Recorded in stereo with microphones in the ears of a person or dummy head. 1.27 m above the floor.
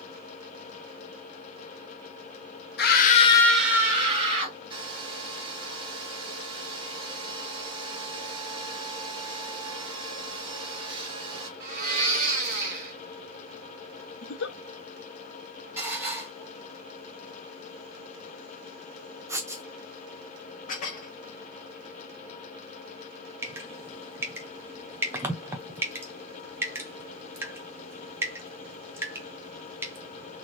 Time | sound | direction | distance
2.8 | a scream | 50° left (ahead or behind) | 0.9 m
4.7 | a hair dryer | 30° right (ahead or behind) | 1.8 m
11.6 | a blender | 45° right (ahead or behind) | 2 m
14.2 | a giggle | 65° left (ahead or behind) | 0.6 m
15.8 | dishes clattering | 10° right (ahead or behind) | 2 m
19.3 | writing | 15° right (ahead or behind) | 0.6 m
20.7 | dishes clattering | 45° left (ahead or behind) | 1.0 m
23.4 | dripping | 15° right (ahead or behind) | 0.5 m